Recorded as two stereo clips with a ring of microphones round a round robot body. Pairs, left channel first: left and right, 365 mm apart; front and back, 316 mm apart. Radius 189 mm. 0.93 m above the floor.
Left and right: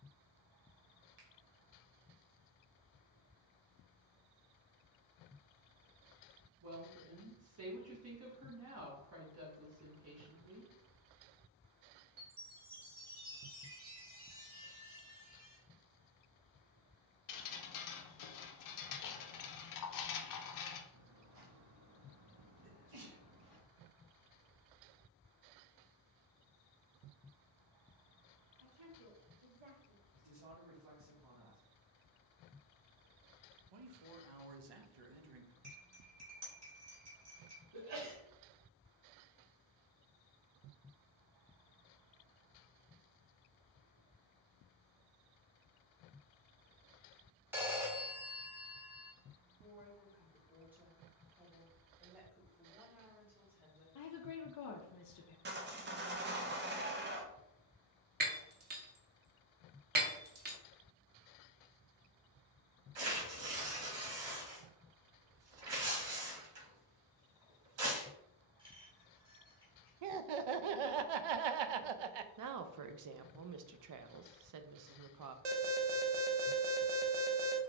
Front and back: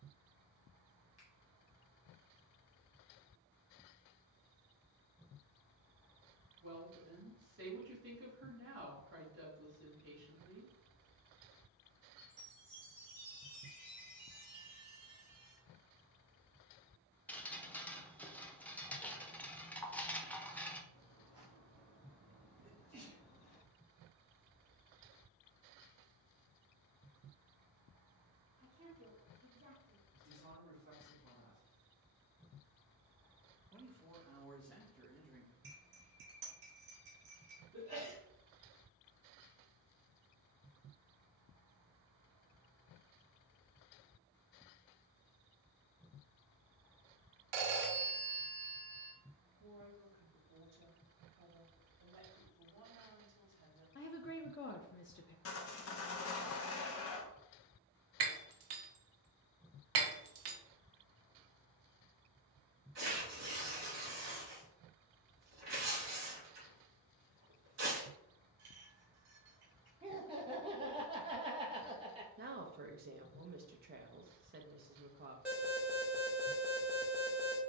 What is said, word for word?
Well then, say what you think of her now, cried Douglas impatiently. I can't do it, exactly. Dishonor reflects upon us. Twenty-four hours after entering... Moreover come the water, a kettle, then let cook for one hour until tender. I have a great regard for Mister Pickle. Now, for example, Mister Trails, said Missus McCaw.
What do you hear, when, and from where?
1.2 s a finger snap: 55° right, 1.2 m
6.6 s a woman speaking: 130° right, 1.3 m
12.2 s a chime: 125° right, 2.5 m
17.3 s dripping: 85° left, 0.7 m
20.9 s footsteps: 140° right, 1.6 m; by 23.6 s 25° right, 1.0 m
22.6 s a sneeze: 85° right, 1.5 m
28.6 s a woman speaking: 105° right, 1.6 m
30.1 s a man speaking: 120° right, 1.6 m
33.7 s a man speaking: 85° right, 0.9 m
35.6 s cutlery clinking: 140° right, 1.9 m
37.7 s a sneeze: 105° right, 1.8 m
47.5 s a phone ringing: 175° right, 0.9 m
49.6 s a woman speaking: 175° right, 1.5 m
54.0 s a woman speaking: 55° left, 0.6 m
55.5 s sawing: 35° right, 0.7 m
58.2 s breaking glass: 155° right, 0.6 m
63.0 s tearing paper: 120° right, 1.9 m
68.6 s a clink: 165° right, 2.0 m
70.0 s laughter: 105° right, 0.5 m
72.4 s a woman speaking: 120° right, 0.5 m
75.5 s an alarm: 95° right, 0.9 m